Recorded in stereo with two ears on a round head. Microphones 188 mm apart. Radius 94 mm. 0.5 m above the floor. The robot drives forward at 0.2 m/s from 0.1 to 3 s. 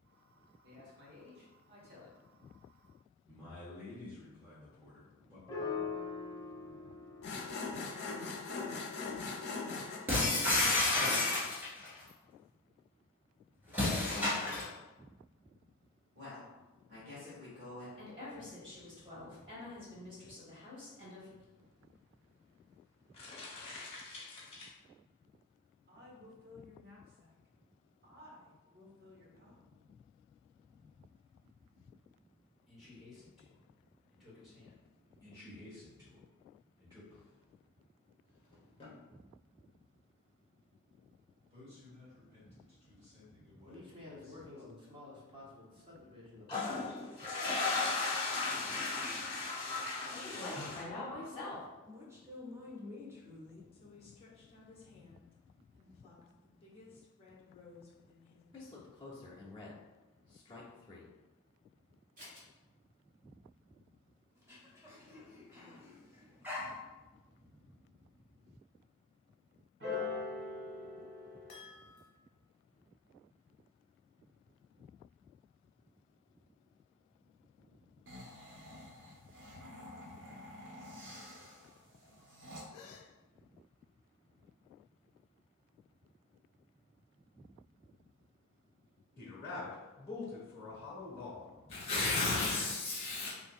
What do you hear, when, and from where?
0.6 s a man speaking: 55° right (ahead or behind), 1.1 m; by 2.2 s 50° right (ahead or behind), 1.2 m
3.3 s a man speaking: 10° right (ahead or behind), 0.9 m
5.5 s a piano: 15° left (ahead or behind), 0.5 m
7.2 s sawing: 55° left (ahead or behind), 0.7 m
10.1 s breaking glass: 10° right (ahead or behind), 1.2 m
16.1 s a man speaking: 45° right (ahead or behind), 1.3 m
18.0 s a woman speaking: 25° right (ahead or behind), 1.4 m
21.4 s crumpling: 30° left (ahead or behind), 1.1 m
25.9 s a woman speaking: 45° right (ahead or behind), 1.1 m
32.7 s a man speaking: centre (ahead or behind), 2.0 m
35.2 s a man speaking: 15° right (ahead or behind), 1.6 m
37.1 s a drawer: 25° left (ahead or behind), 1.4 m
41.5 s a man speaking: 30° right (ahead or behind), 1.9 m
43.6 s a man speaking: 25° right (ahead or behind), 0.8 m
46.5 s a toilet flushing: 20° left (ahead or behind), 1.2 m
50.1 s a woman speaking: 20° left (ahead or behind), 1.3 m
51.9 s a woman speaking: 10° right (ahead or behind), 0.6 m
53.7 s a woman speaking: 30° left (ahead or behind), 0.9 m
58.5 s a man speaking: 20° left (ahead or behind), 0.7 m
62.2 s scissors: 40° right (ahead or behind), 1.3 m
64.3 s throat clearing: 10° right (ahead or behind), 0.8 m
66.4 s a dog barking: 10° right (ahead or behind), 1.1 m
69.8 s a piano: 60° right (ahead or behind), 1.8 m
71.5 s a chime: 25° left (ahead or behind), 1.0 m
78.1 s snoring: 60° right (ahead or behind), 0.6 m
82.7 s a gasp: 70° left (ahead or behind), 0.5 m
89.2 s a man speaking: 10° left (ahead or behind), 0.8 m
91.7 s tearing paper: 30° left (ahead or behind), 1.7 m